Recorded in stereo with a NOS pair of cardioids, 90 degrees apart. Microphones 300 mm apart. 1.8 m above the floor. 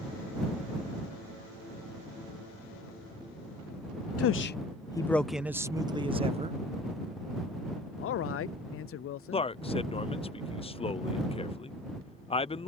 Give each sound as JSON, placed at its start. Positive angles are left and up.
{"t": 4.2, "sound": "a man speaking", "azimuth_deg": 55}
{"t": 8.0, "sound": "a man speaking", "azimuth_deg": 50}
{"t": 9.3, "sound": "a man speaking", "azimuth_deg": 20}